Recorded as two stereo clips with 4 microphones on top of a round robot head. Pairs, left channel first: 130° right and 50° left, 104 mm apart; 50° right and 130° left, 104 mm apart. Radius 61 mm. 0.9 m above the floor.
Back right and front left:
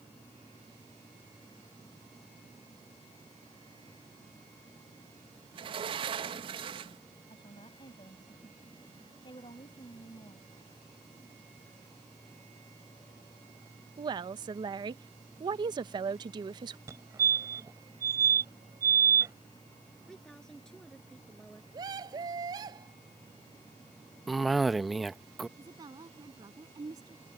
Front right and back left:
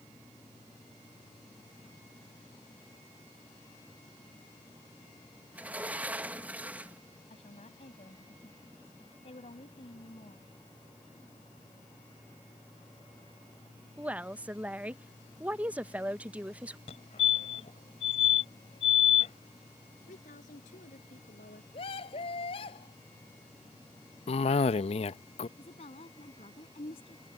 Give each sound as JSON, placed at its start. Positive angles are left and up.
{"t": 5.5, "sound": "a sliding door", "azimuth_deg": 60}
{"t": 7.3, "sound": "a woman speaking", "azimuth_deg": -85}
{"t": 14.0, "sound": "a woman speaking", "azimuth_deg": 60}
{"t": 16.9, "sound": "a fire alarm", "azimuth_deg": -15}
{"t": 20.1, "sound": "a woman speaking", "azimuth_deg": -45}
{"t": 21.7, "sound": "a scream", "azimuth_deg": -5}
{"t": 24.3, "sound": "a cough", "azimuth_deg": -40}
{"t": 25.6, "sound": "a woman speaking", "azimuth_deg": -10}